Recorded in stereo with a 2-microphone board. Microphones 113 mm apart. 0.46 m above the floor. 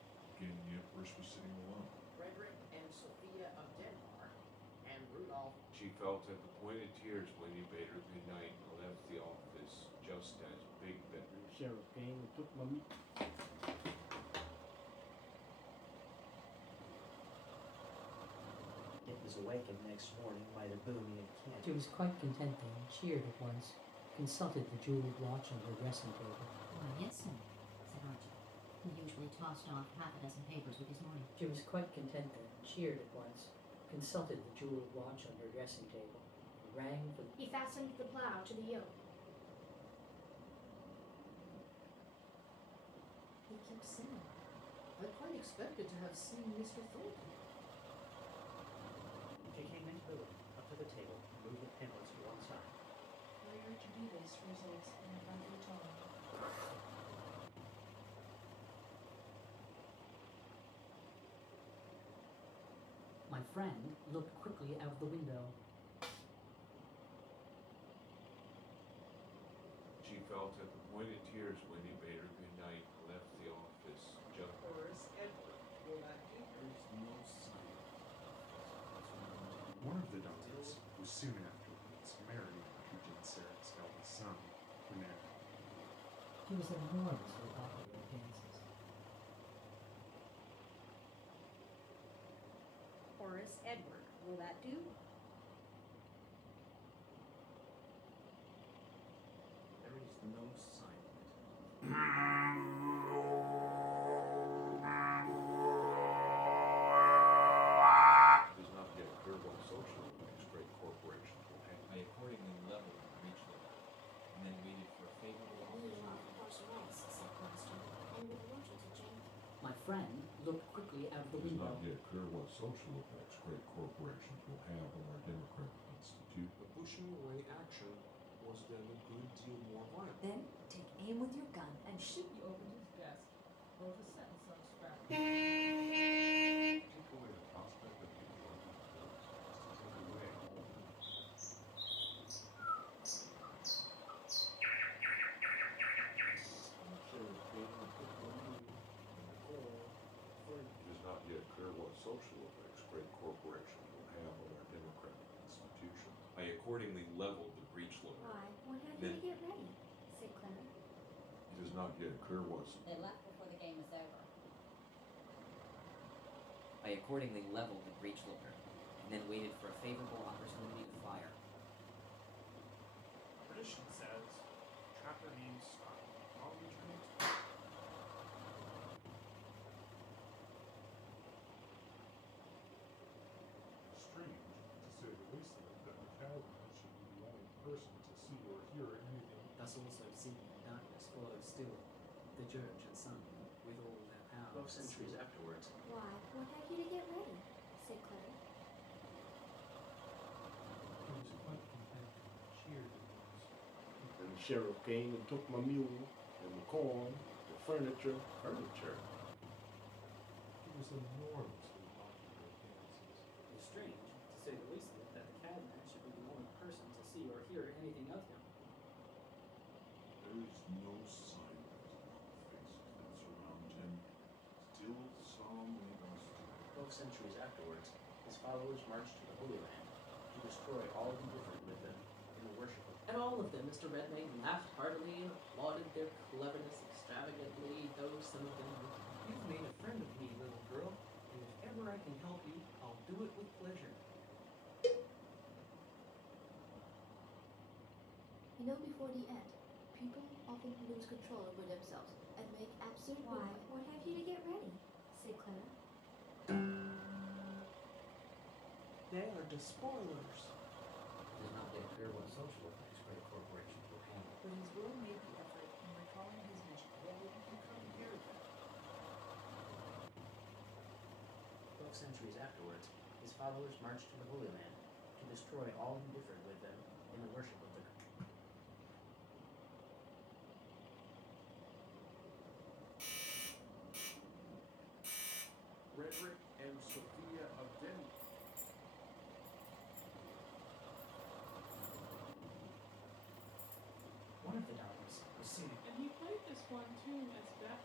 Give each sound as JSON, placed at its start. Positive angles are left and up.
{"t": 0.2, "sound": "a man speaking", "side_deg": -15, "distance_m": 1.6}
{"t": 2.2, "sound": "a man speaking", "side_deg": -30, "distance_m": 0.9}
{"t": 5.7, "sound": "a man speaking", "side_deg": -10, "distance_m": 1.6}
{"t": 11.3, "sound": "a man speaking", "side_deg": -20, "distance_m": 0.7}
{"t": 12.9, "sound": "running footsteps", "side_deg": 55, "distance_m": 0.9}
{"t": 19.1, "sound": "a man speaking", "side_deg": -35, "distance_m": 1.9}
{"t": 21.6, "sound": "a man speaking", "side_deg": -35, "distance_m": 0.8}
{"t": 26.7, "sound": "a woman speaking", "side_deg": -45, "distance_m": 2.0}
{"t": 31.4, "sound": "a man speaking", "side_deg": 15, "distance_m": 1.1}
{"t": 37.4, "sound": "a woman speaking", "side_deg": 10, "distance_m": 1.1}
{"t": 43.5, "sound": "a woman speaking", "side_deg": 15, "distance_m": 1.0}
{"t": 49.5, "sound": "a man speaking", "side_deg": -30, "distance_m": 1.7}
{"t": 53.4, "sound": "a woman speaking", "side_deg": 10, "distance_m": 1.4}
{"t": 56.3, "sound": "a zipper", "side_deg": -40, "distance_m": 0.7}
{"t": 63.3, "sound": "a man speaking", "side_deg": -5, "distance_m": 1.0}
{"t": 66.0, "sound": "a snare drum", "side_deg": -5, "distance_m": 0.8}
{"t": 70.0, "sound": "a man speaking", "side_deg": 0, "distance_m": 1.1}
{"t": 74.6, "sound": "a woman speaking", "side_deg": -35, "distance_m": 1.7}
{"t": 76.5, "sound": "a man speaking", "side_deg": 45, "distance_m": 1.4}
{"t": 79.8, "sound": "a man speaking", "side_deg": -20, "distance_m": 0.8}
{"t": 86.5, "sound": "a man speaking", "side_deg": -40, "distance_m": 2.0}
{"t": 93.2, "sound": "a woman speaking", "side_deg": 10, "distance_m": 0.8}
{"t": 99.8, "sound": "a man speaking", "side_deg": -5, "distance_m": 0.9}
{"t": 101.8, "sound": "singing", "side_deg": -25, "distance_m": 0.8}
{"t": 108.5, "sound": "a man speaking", "side_deg": -10, "distance_m": 1.3}
{"t": 111.9, "sound": "a man speaking", "side_deg": -45, "distance_m": 1.9}
{"t": 115.5, "sound": "a woman speaking", "side_deg": -45, "distance_m": 1.4}
{"t": 119.6, "sound": "a man speaking", "side_deg": 45, "distance_m": 0.9}
{"t": 121.3, "sound": "a man speaking", "side_deg": 45, "distance_m": 1.6}
{"t": 126.6, "sound": "a man speaking", "side_deg": -40, "distance_m": 0.9}
{"t": 130.2, "sound": "a woman speaking", "side_deg": -25, "distance_m": 0.8}
{"t": 132.3, "sound": "a woman speaking", "side_deg": -40, "distance_m": 2.0}
{"t": 135.1, "sound": "a trumpet", "side_deg": -60, "distance_m": 0.7}
{"t": 136.8, "sound": "a man speaking", "side_deg": 20, "distance_m": 1.6}
{"t": 141.0, "sound": "a bird", "side_deg": 25, "distance_m": 0.9}
{"t": 146.8, "sound": "a man speaking", "side_deg": 45, "distance_m": 1.5}
{"t": 150.8, "sound": "a man speaking", "side_deg": 30, "distance_m": 1.1}
{"t": 156.3, "sound": "a man speaking", "side_deg": -15, "distance_m": 1.0}
{"t": 158.2, "sound": "a woman speaking", "side_deg": -15, "distance_m": 0.7}
{"t": 161.5, "sound": "a man speaking", "side_deg": -35, "distance_m": 0.8}
{"t": 162.8, "sound": "a woman speaking", "side_deg": 45, "distance_m": 1.5}
{"t": 166.8, "sound": "a man speaking", "side_deg": -15, "distance_m": 0.7}
{"t": 173.5, "sound": "a man speaking", "side_deg": 10, "distance_m": 1.2}
{"t": 177.2, "sound": "a clap", "side_deg": -45, "distance_m": 1.9}
{"t": 183.8, "sound": "a man speaking", "side_deg": 35, "distance_m": 1.8}
{"t": 189.6, "sound": "a man speaking", "side_deg": 25, "distance_m": 1.1}
{"t": 194.5, "sound": "a man speaking", "side_deg": 10, "distance_m": 1.4}
{"t": 195.9, "sound": "a woman speaking", "side_deg": 30, "distance_m": 0.8}
{"t": 201.0, "sound": "a man speaking", "side_deg": 15, "distance_m": 1.3}
{"t": 204.2, "sound": "a man speaking", "side_deg": 5, "distance_m": 0.9}
{"t": 210.6, "sound": "a man speaking", "side_deg": 20, "distance_m": 0.8}
{"t": 213.5, "sound": "a man speaking", "side_deg": 30, "distance_m": 1.4}
{"t": 220.2, "sound": "a man speaking", "side_deg": 55, "distance_m": 1.3}
{"t": 226.8, "sound": "a man speaking", "side_deg": -40, "distance_m": 1.6}
{"t": 233.1, "sound": "a woman speaking", "side_deg": -40, "distance_m": 1.3}
{"t": 239.2, "sound": "a woman speaking", "side_deg": -15, "distance_m": 1.3}
{"t": 244.8, "sound": "a cowbell", "side_deg": 55, "distance_m": 0.7}
{"t": 248.6, "sound": "a woman speaking", "side_deg": -30, "distance_m": 1.1}
{"t": 253.2, "sound": "a woman speaking", "side_deg": -35, "distance_m": 2.0}
{"t": 256.5, "sound": "a piano", "side_deg": -30, "distance_m": 1.5}
{"t": 259.1, "sound": "a woman speaking", "side_deg": -25, "distance_m": 0.9}
{"t": 261.3, "sound": "a man speaking", "side_deg": -45, "distance_m": 2.0}
{"t": 264.4, "sound": "a woman speaking", "side_deg": -30, "distance_m": 0.7}
{"t": 266.9, "sound": "a man speaking", "side_deg": -35, "distance_m": 1.9}
{"t": 271.8, "sound": "a man speaking", "side_deg": -30, "distance_m": 1.1}
{"t": 278.0, "sound": "a splash", "side_deg": 25, "distance_m": 2.0}
{"t": 283.0, "sound": "a doorbell", "side_deg": -10, "distance_m": 1.5}
{"t": 285.9, "sound": "a man speaking", "side_deg": -20, "distance_m": 0.7}
{"t": 288.2, "sound": "keys jangling", "side_deg": -45, "distance_m": 1.0}
{"t": 294.4, "sound": "a man speaking", "side_deg": -45, "distance_m": 1.8}
{"t": 295.8, "sound": "a woman speaking", "side_deg": -45, "distance_m": 1.4}